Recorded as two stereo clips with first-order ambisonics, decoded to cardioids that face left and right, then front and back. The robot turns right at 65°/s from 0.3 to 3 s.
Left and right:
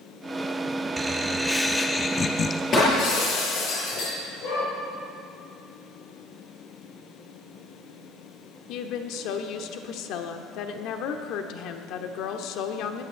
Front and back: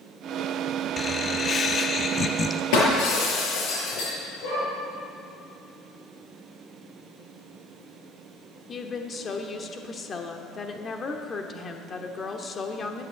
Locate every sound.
1.0 s laughter: 45° right, 0.6 m; by 2.6 s 65° left, 0.6 m
2.7 s breaking glass: 20° left, 6.5 m; by 4.7 s 40° left, 6.5 m
8.7 s a woman speaking: 65° left, 1.3 m